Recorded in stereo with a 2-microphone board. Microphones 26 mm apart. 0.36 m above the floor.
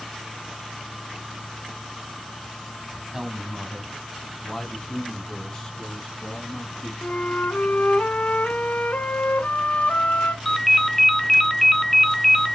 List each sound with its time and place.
3.1 s a man speaking: 20° right (ahead or behind), 2 m; by 6.9 s 35° left (ahead or behind), 4 m
7.0 s a flute: 85° left, 0.9 m
10.4 s a ringtone: 10° left (ahead or behind), 0.6 m